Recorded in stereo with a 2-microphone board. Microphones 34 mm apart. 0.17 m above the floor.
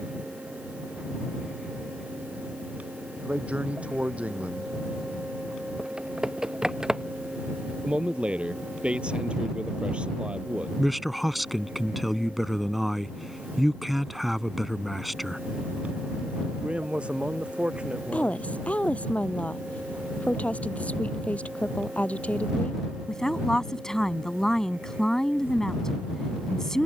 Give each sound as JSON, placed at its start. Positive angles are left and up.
{"t": 3.2, "sound": "a man speaking", "side_deg": -40}
{"t": 5.8, "sound": "typing on a keyboard", "side_deg": -20}
{"t": 7.8, "sound": "a man speaking", "side_deg": -35}
{"t": 10.8, "sound": "a man speaking", "side_deg": -5}
{"t": 16.6, "sound": "a man speaking", "side_deg": -35}
{"t": 18.1, "sound": "a woman speaking", "side_deg": 45}
{"t": 23.1, "sound": "a woman speaking", "side_deg": 15}